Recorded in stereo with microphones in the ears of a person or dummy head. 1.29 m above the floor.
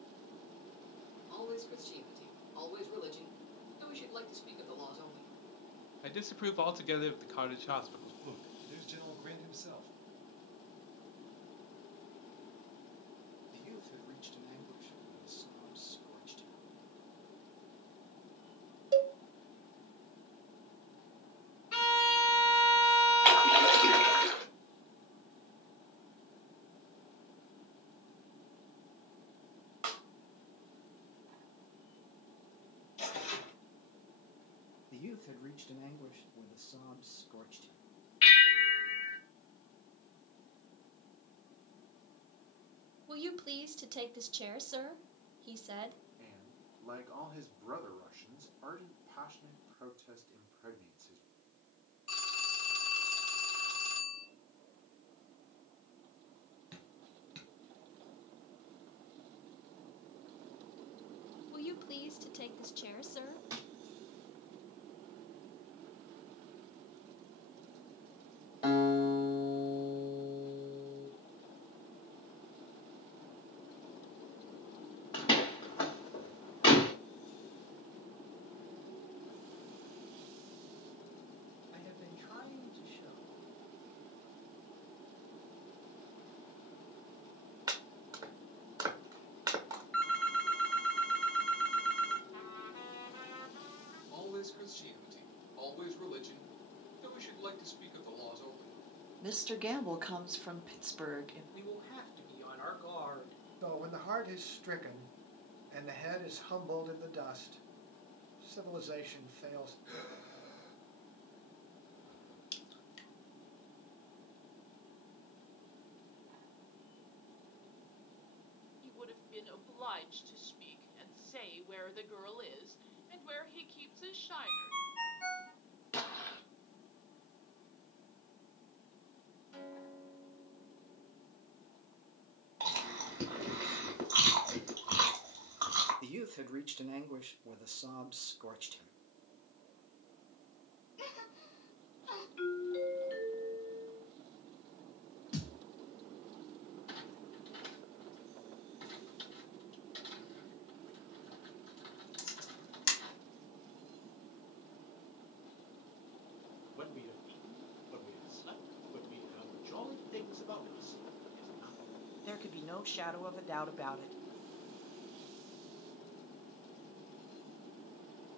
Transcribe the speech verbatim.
Always Christianity, always religion, though we should like to speak of the laws only. I disapprove altogether of the cottage hospital. Look, there's General Grant himself. The youth had reached an anguish when the sobs scorched him. The youth had reached an anguish where the sobs scorched him. "Will you please to take this chair, sir?" he said. And, like all his brother Russians, ardent, passionate protest impregnates his... "Will you please to take this chair, sir?" Always Christianity, always religion, though we should like to speak of the laws only. Mister Gamble comes from Pittsburgh. And we will have to be on our guard. Though when the heart is stricken and the head is humbled in the dust, civilization fails. He would have been obliged to speak and say where the girl is and where he keeps his shiners. The youth had reached an anguish where the sobs scorched him. When we have eaten, when we have slept, when we have jolly things about us, is nothing. There could be no shadow of a doubt about it.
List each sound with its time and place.
1.3 s a man speaking: 40° left (ahead or behind), 3 m
6.0 s a man speaking: 70° left (ahead or behind), 0.6 m
8.2 s a man speaking: 45° right (ahead or behind), 0.8 m
13.5 s a man speaking: 40° left (ahead or behind), 1.8 m
18.9 s a cowbell: 25° right (ahead or behind), 0.6 m
21.7 s a violin: 80° left, 1.5 m
23.2 s a splash: 15° left (ahead or behind), 1.6 m
29.8 s a snare drum: 50° right (ahead or behind), 0.9 m
33.0 s tearing paper: 50° left (ahead or behind), 1.0 m
34.9 s a man speaking: 35° left (ahead or behind), 0.6 m
38.2 s a bell: 35° left (ahead or behind), 0.6 m
43.1 s a woman speaking: 20° right (ahead or behind), 0.6 m
46.2 s a man speaking: 20° right (ahead or behind), 0.8 m
52.1 s a phone ringing: 45° left (ahead or behind), 2.5 m
56.7 s dripping: 5° left (ahead or behind), 1.6 m
61.5 s a woman speaking: 55° left (ahead or behind), 0.5 m
63.5 s a drawer: 20° right (ahead or behind), 0.7 m
68.6 s a guitar: 30° left (ahead or behind), 3 m
75.1 s a door slam: 25° left (ahead or behind), 1.2 m
81.7 s a man speaking: 35° left (ahead or behind), 3.5 m
87.7 s chopping: 25° right (ahead or behind), 1.0 m
89.9 s a phone ringing: 15° left (ahead or behind), 0.7 m
92.3 s a trumpet: 30° left (ahead or behind), 2 m
94.1 s a man speaking: 30° left (ahead or behind), 3.5 m
99.2 s a woman speaking: 15° right (ahead or behind), 0.7 m
101.5 s a man speaking: 30° left (ahead or behind), 2 m
103.6 s a man speaking: 55° right (ahead or behind), 0.7 m
109.8 s breathing: 20° left (ahead or behind), 2.5 m
112.5 s a crack: 70° left (ahead or behind), 0.9 m
118.8 s a woman speaking: 10° left (ahead or behind), 0.8 m
124.5 s a ringtone: 15° left (ahead or behind), 1.0 m
125.9 s an explosion: 20° left (ahead or behind), 0.7 m
129.5 s a guitar: 20° left (ahead or behind), 3 m
132.6 s chewing: 20° right (ahead or behind), 1.2 m
136.0 s a man speaking: 40° right (ahead or behind), 0.8 m
141.0 s a gasp: 50° left (ahead or behind), 0.8 m
142.4 s a doorbell: 45° left (ahead or behind), 1.6 m
145.3 s a thud: 45° left (ahead or behind), 1.6 m
146.9 s a clunk: 45° left (ahead or behind), 3 m
152.2 s a camera shutter: 85° left, 1.2 m
156.6 s a man speaking: 20° left (ahead or behind), 2 m
162.2 s a man speaking: 5° left (ahead or behind), 0.6 m